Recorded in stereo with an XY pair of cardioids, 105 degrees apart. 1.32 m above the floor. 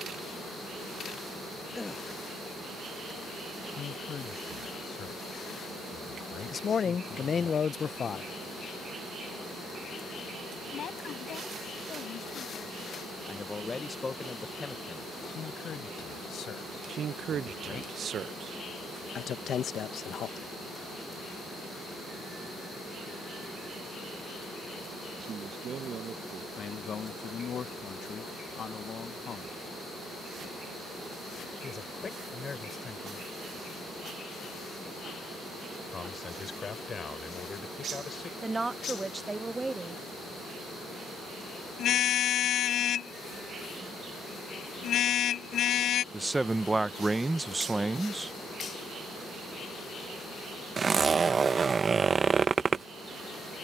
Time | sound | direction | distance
1.7 | a gasp | 15° left | ?
3.7 | a man speaking | 55° left | ?
6.5 | a man speaking | 40° left | ?
10.7 | a woman speaking | 60° left | ?
13.3 | a man speaking | 25° left | ?
15.3 | a man speaking | 60° left | ?
16.9 | a man speaking | 50° right | ?
19.1 | a man speaking | 60° left | ?
25.2 | a man speaking | 60° right | ?
26.6 | a man speaking | 50° left | ?
31.6 | a man speaking | 35° left | ?
35.9 | a man speaking | 35° left | ?
38.4 | a woman speaking | 20° right | ?
41.8 | a car horn | 65° left | ?
46.1 | a man speaking | 15° right | ?
50.8 | a zipper | 35° right | ?